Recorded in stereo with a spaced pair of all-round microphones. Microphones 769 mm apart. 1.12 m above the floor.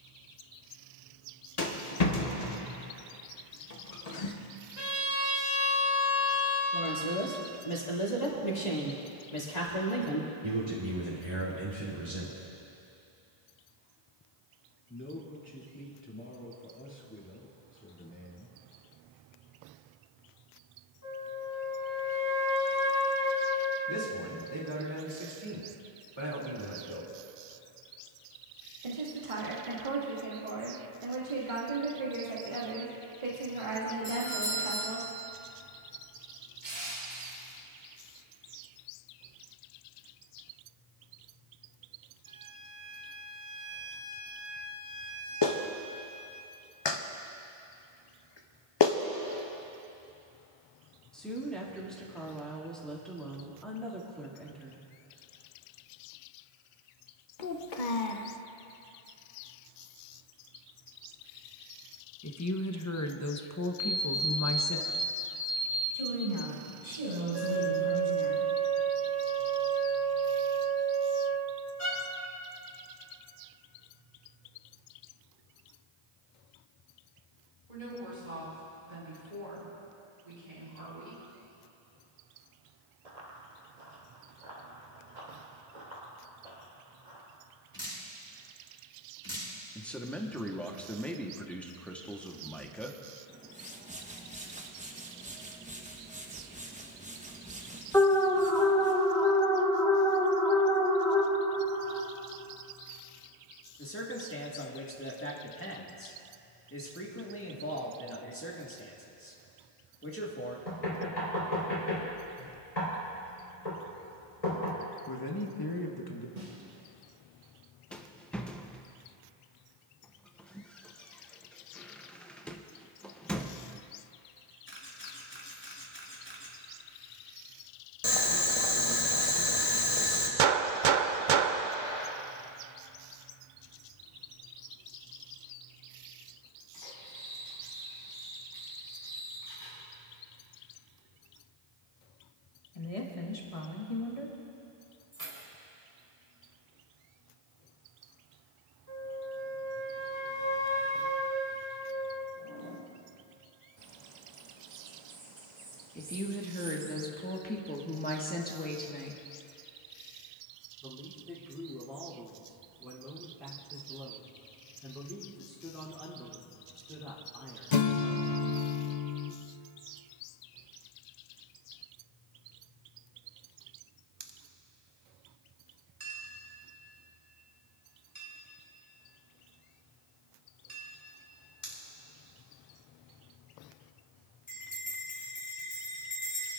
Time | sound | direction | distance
1.6 | a rattle | 55° left (ahead or behind) | 1.1 m
4.8 | a violin | 65° right (ahead or behind) | 3.5 m
6.7 | a woman speaking | 60° left (ahead or behind) | 2.5 m
10.4 | a man speaking | 50° right (ahead or behind) | 2.5 m
14.9 | a man speaking | 15° left (ahead or behind) | 2.5 m
21.0 | a flute | 25° left (ahead or behind) | 4 m
23.9 | a man speaking | 30° right (ahead or behind) | 2.5 m
28.8 | a woman speaking | 75° right (ahead or behind) | 2 m
34.0 | a doorbell | 5° left (ahead or behind) | 5 m
36.6 | crushing | 80° right | 3.5 m
42.2 | a violin | 75° right (ahead or behind) | 4.5 m
45.4 | a clap | 35° left (ahead or behind) | 0.7 m
51.1 | a woman speaking | centre (ahead or behind) | 2 m
57.4 | a child speaking | 80° left | 1.0 m
62.2 | a woman speaking | 25° left (ahead or behind) | 0.8 m
63.8 | an alarm clock | 10° left (ahead or behind) | 5.5 m
65.9 | a woman speaking | 75° right (ahead or behind) | 5.5 m
67.3 | a flute | 20° left (ahead or behind) | 3 m
71.8 | a violin | 70° left (ahead or behind) | 1.8 m
77.7 | a woman speaking | 60° right (ahead or behind) | 4.5 m
83.0 | running footsteps | 55° right (ahead or behind) | 1.7 m
87.7 | dripping | 5° right (ahead or behind) | 3 m
89.8 | a man speaking | centre (ahead or behind) | 1.0 m
93.3 | a whoosh | 10° right (ahead or behind) | 0.9 m
97.9 | an alarm | 5° left (ahead or behind) | 2 m
103.8 | a man speaking | 15° left (ahead or behind) | 1.7 m
110.7 | knocking | 55° left (ahead or behind) | 4.5 m
115.1 | a man speaking | 30° left (ahead or behind) | 1.1 m
116.4 | a snare drum | 75° right (ahead or behind) | 4 m
117.9 | a rattle | centre (ahead or behind) | 0.6 m
124.7 | a camera shutter | 15° left (ahead or behind) | 1.8 m
128.0 | boiling | 50° left (ahead or behind) | 1.2 m
130.4 | a gunshot | 80° right | 0.8 m
136.7 | cutlery clinking | 30° left (ahead or behind) | 4.5 m
142.8 | a woman speaking | 45° left (ahead or behind) | 1.6 m
145.1 | keys jangling | 30° right (ahead or behind) | 3.5 m
148.9 | a flute | 25° left (ahead or behind) | 4 m
152.3 | a zipper | 30° right (ahead or behind) | 4.5 m
153.8 | a bird | 60° right (ahead or behind) | 2.0 m
155.9 | a woman speaking | 10° left (ahead or behind) | 1.4 m
160.8 | a man speaking | centre (ahead or behind) | 3 m
167.7 | a guitar | 60° left (ahead or behind) | 1.0 m
174.2 | a pop | 35° right (ahead or behind) | 0.7 m
176.0 | a clink | 25° right (ahead or behind) | 3 m
181.6 | a pop | 65° left (ahead or behind) | 2.5 m
184.5 | a bell | 35° left (ahead or behind) | 5 m